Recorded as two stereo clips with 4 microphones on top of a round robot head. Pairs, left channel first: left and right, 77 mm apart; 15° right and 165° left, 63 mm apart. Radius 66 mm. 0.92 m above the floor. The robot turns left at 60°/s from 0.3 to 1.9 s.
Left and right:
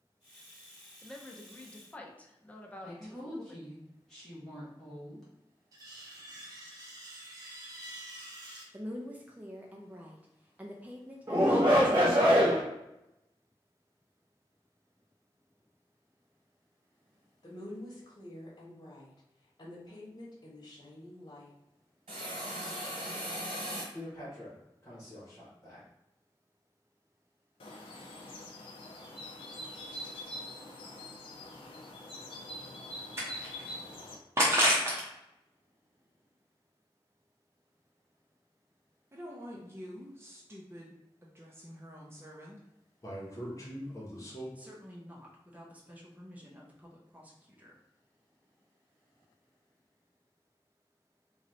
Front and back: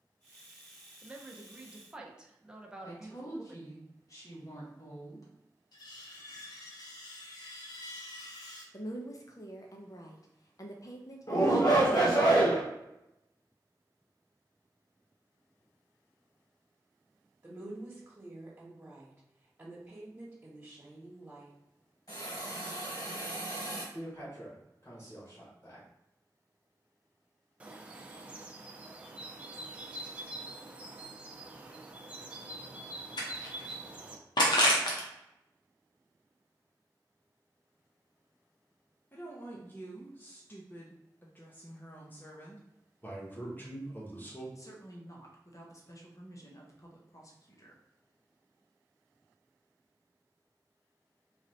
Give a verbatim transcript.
The members agreed to fight, not about I a told woman. you she weren't old. The moon was clear and bright, and the pavement... The moon was clear and bright, and the pavement in the shining light. Cleopatra, Conseil shot back. I don't want you, stupid, addressing her own servant. By virtue of the soul? Certainly not, without the special permission of the public prosecutor.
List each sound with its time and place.
1.0 s a woman speaking: 170° left, 0.7 m; by 3.7 s 115° left, 0.7 m
2.8 s a woman speaking: 5° left, 1.6 m
5.7 s cutlery clinking: 40° right, 0.6 m
8.7 s a woman speaking: 20° right, 0.5 m
11.3 s a shout: 30° right, 0.7 m
17.4 s a woman speaking: 100° left, 1.3 m
22.1 s a hiss: 60° right, 1.4 m
23.9 s a man speaking: 25° left, 1.6 m
27.6 s a bird: 100° left, 0.5 m
33.2 s crushing: 25° right, 0.7 m
39.1 s a woman speaking: 50° right, 0.6 m
43.0 s a man speaking: 45° left, 1.3 m
44.5 s a woman speaking: 20° right, 0.7 m